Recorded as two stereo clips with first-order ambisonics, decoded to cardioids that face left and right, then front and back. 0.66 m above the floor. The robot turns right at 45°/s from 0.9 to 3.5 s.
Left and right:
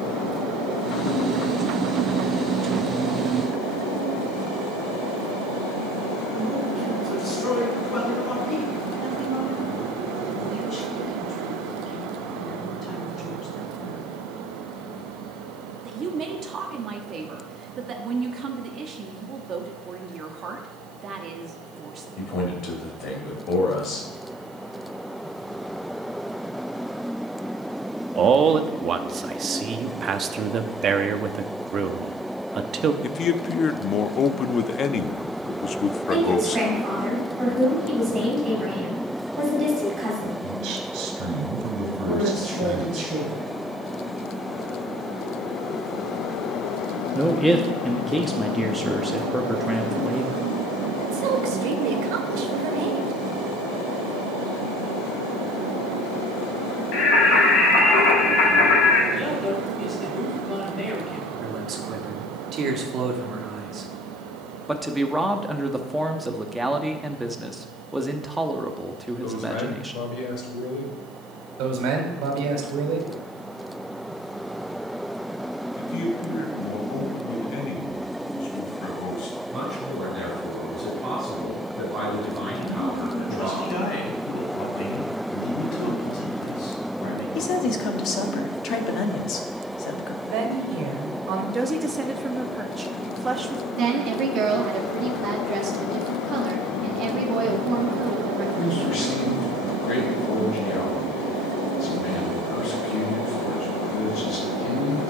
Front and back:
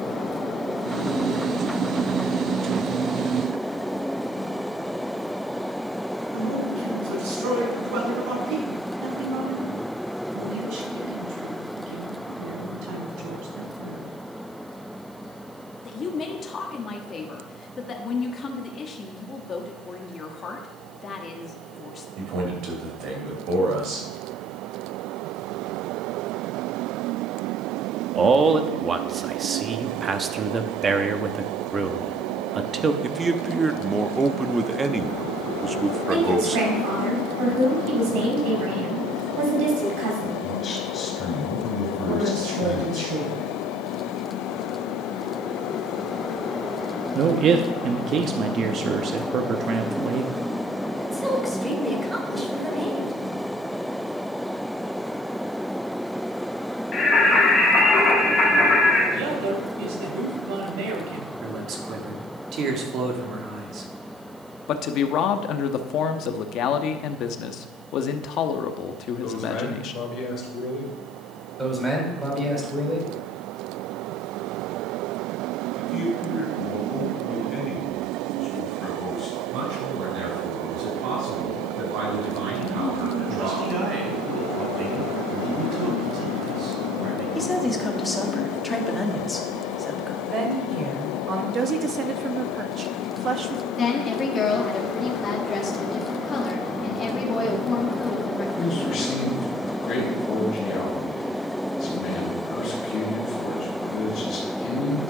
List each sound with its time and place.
6.3 s a man speaking: 165° left, 6 m
9.0 s a woman speaking: 150° left, 4 m
15.8 s a woman speaking: 50° right, 1.3 m
22.2 s a man speaking: 140° left, 2.5 m
28.1 s a man speaking: 130° right, 0.7 m
33.0 s a man speaking: 115° left, 0.5 m
36.1 s a woman speaking: 160° right, 6 m
40.4 s a man speaking: 60° right, 2.5 m
42.0 s a man speaking: 170° left, 6 m
47.1 s a man speaking: straight behind, 0.6 m
51.0 s a woman speaking: 95° right, 1.9 m
56.9 s singing: 70° left, 3.5 m
59.1 s a woman speaking: straight behind, 2.5 m
61.4 s a man speaking: 135° right, 1.6 m
64.7 s a man speaking: 5° right, 0.8 m
69.2 s a man speaking: 50° left, 2.5 m
71.6 s a man speaking: 100° right, 2 m
75.8 s a man speaking: 70° left, 3.5 m
79.5 s a man speaking: 160° right, 5.5 m
82.5 s a man speaking: 130° left, 4.5 m
87.3 s a woman speaking: 80° left, 1.3 m
90.2 s a woman speaking: 120° right, 2.5 m
91.5 s a woman speaking: 160° right, 0.8 m
93.7 s a woman speaking: 60° right, 1.3 m
98.6 s a man speaking: 60° left, 3.5 m